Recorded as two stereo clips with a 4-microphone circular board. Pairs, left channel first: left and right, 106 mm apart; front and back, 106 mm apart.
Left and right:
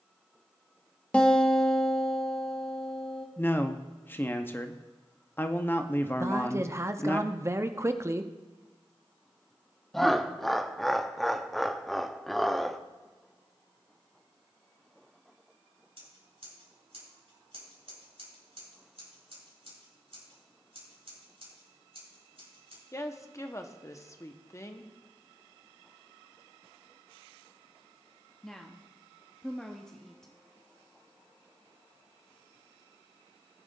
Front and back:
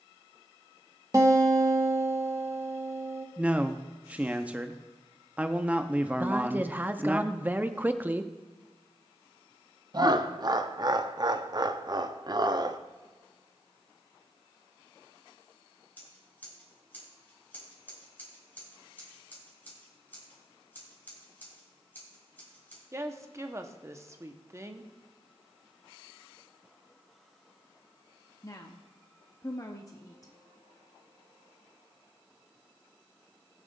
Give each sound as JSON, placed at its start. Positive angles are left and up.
{"t": 1.1, "sound": "a guitar", "azimuth_deg": 160, "distance_m": 1.1}
{"t": 3.4, "sound": "a man speaking", "azimuth_deg": 125, "distance_m": 0.6}
{"t": 6.2, "sound": "a man speaking", "azimuth_deg": -125, "distance_m": 0.6}
{"t": 9.9, "sound": "laughter", "azimuth_deg": 180, "distance_m": 0.6}
{"t": 16.0, "sound": "scissors", "azimuth_deg": -70, "distance_m": 4.0}
{"t": 22.9, "sound": "a woman speaking", "azimuth_deg": 135, "distance_m": 0.8}
{"t": 28.4, "sound": "a woman speaking", "azimuth_deg": 10, "distance_m": 0.7}